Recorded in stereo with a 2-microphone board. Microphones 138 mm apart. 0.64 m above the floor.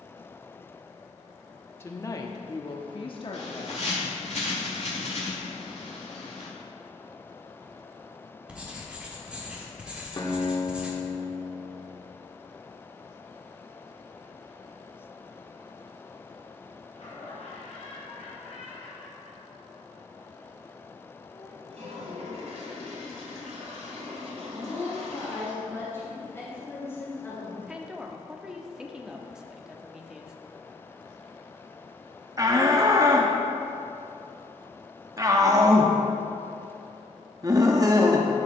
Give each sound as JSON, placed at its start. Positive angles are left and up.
{"t": 1.8, "sound": "a woman speaking", "side_deg": 20, "distance_m": 0.8}
{"t": 3.3, "sound": "a bird", "side_deg": 60, "distance_m": 1.9}
{"t": 8.5, "sound": "writing", "side_deg": -10, "distance_m": 1.3}
{"t": 10.2, "sound": "a guitar", "side_deg": 35, "distance_m": 1.4}
{"t": 16.9, "sound": "laughter", "side_deg": 55, "distance_m": 2.0}
{"t": 21.7, "sound": "a toilet flushing", "side_deg": -60, "distance_m": 2.0}
{"t": 24.5, "sound": "a woman speaking", "side_deg": 20, "distance_m": 2.0}
{"t": 27.7, "sound": "a woman speaking", "side_deg": -5, "distance_m": 0.9}
{"t": 32.4, "sound": "a shout", "side_deg": -25, "distance_m": 0.6}